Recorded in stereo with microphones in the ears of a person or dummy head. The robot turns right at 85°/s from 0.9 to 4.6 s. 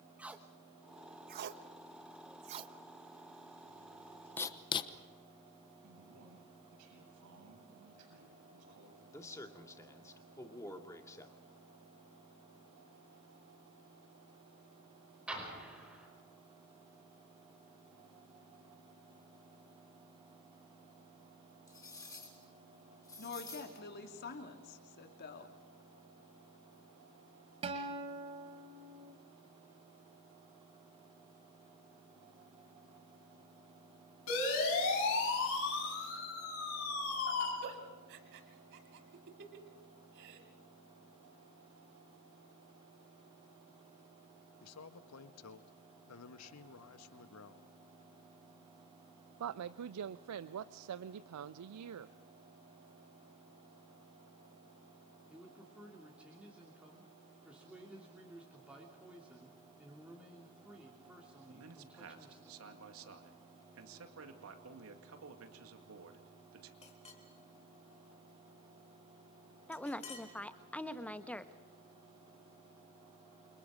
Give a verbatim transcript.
Thus circumstanced, a war breaks out. Nor yet Lily's silence, said Belle. We saw the plane tilt and the machine rise from the ground. But my good young friend, what's seventy pounds a year? Prefer to retain his income, persuade his readers to buy poison, and remain free personally. Minutes passed side by side, and separated by only a couple of inches of board, the two. That will not signify. I never mind dirt.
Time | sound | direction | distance
0.2 | tape being pulled | 5° right (ahead or behind) | 1.0 m
4.4 | writing | 5° left (ahead or behind) | 1.0 m
5.8 | a man speaking | 80° right | 8.5 m
9.1 | a man speaking | 15° left (ahead or behind) | 2 m
15.3 | an explosion | 5° right (ahead or behind) | 5.5 m
21.7 | cutlery clinking | 20° left (ahead or behind) | 2 m
23.2 | a woman speaking | 55° left (ahead or behind) | 2.5 m
27.6 | a guitar | 20° right (ahead or behind) | 1.4 m
34.3 | a siren | 70° left (ahead or behind) | 9.5 m
37.6 | a giggle | 60° right (ahead or behind) | 1.7 m
44.6 | a man speaking | 80° left | 1.2 m
49.4 | a woman speaking | 80° right | 0.5 m
55.3 | a man speaking | centre (ahead or behind) | 3 m
61.5 | a man speaking | 75° right (ahead or behind) | 2 m
66.8 | a clink | 35° left (ahead or behind) | 2.5 m
69.7 | a woman speaking | 10° left (ahead or behind) | 1.0 m